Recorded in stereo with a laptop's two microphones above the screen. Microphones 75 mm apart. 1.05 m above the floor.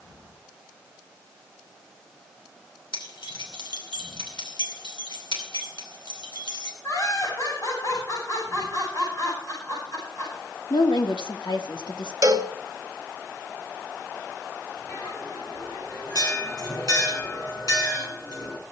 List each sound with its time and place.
2.9 s keys jangling: 85° left, 2.5 m
6.8 s laughter: 50° left (ahead or behind), 7.5 m
10.7 s a woman speaking: 85° left, 1.7 m
12.2 s a cowbell: 45° right (ahead or behind), 1.5 m
14.9 s a bell: 60° left (ahead or behind), 7 m